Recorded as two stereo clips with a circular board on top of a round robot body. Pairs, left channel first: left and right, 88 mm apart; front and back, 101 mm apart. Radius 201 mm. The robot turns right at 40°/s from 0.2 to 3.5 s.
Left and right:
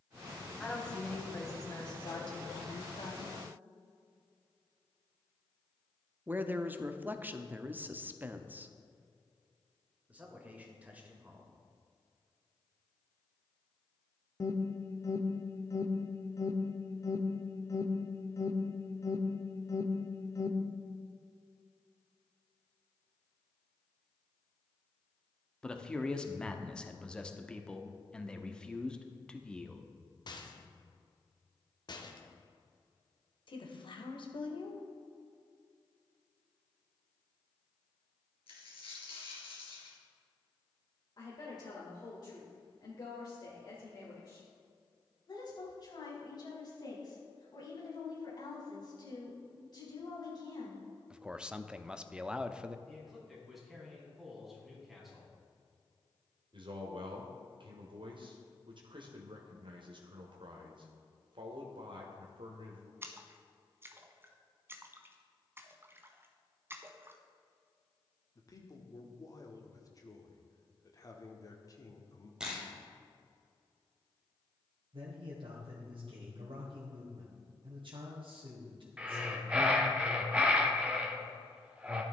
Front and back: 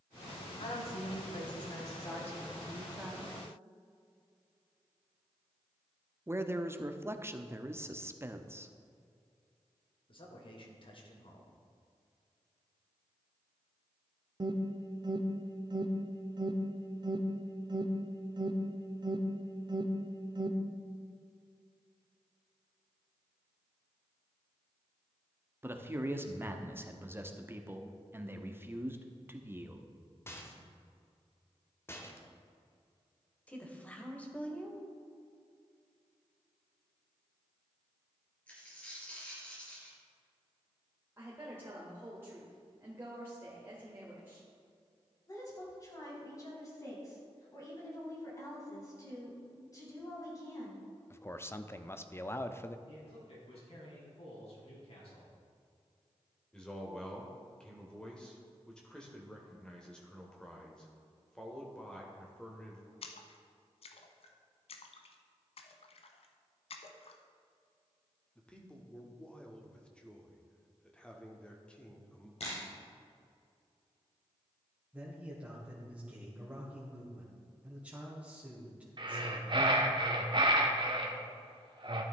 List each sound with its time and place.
0.6 s a woman speaking: straight ahead, 3 m; by 3.4 s 115° left, 3 m
6.3 s a man speaking: 140° right, 1.0 m
10.1 s a man speaking: 20° right, 2.5 m
14.4 s an alarm: 140° left, 0.9 m
25.6 s a man speaking: 155° left, 1.3 m
30.3 s a rattle: 65° left, 1.5 m
33.5 s a woman speaking: 75° left, 2 m
38.5 s a dropped coin: 75° left, 3.5 m
41.2 s a woman speaking: 115° left, 2.5 m
45.3 s a woman speaking: 55° left, 5 m
51.1 s a man speaking: 20° right, 0.9 m
52.9 s a man speaking: straight ahead, 4.5 m
56.5 s a man speaking: 80° right, 1.5 m
63.0 s a splash: 25° right, 0.7 m
68.3 s a man speaking: 75° left, 1.9 m
72.4 s a camera shutter: 5° right, 4 m
74.9 s a man speaking: 105° right, 2 m
79.0 s breathing: 165° right, 1.7 m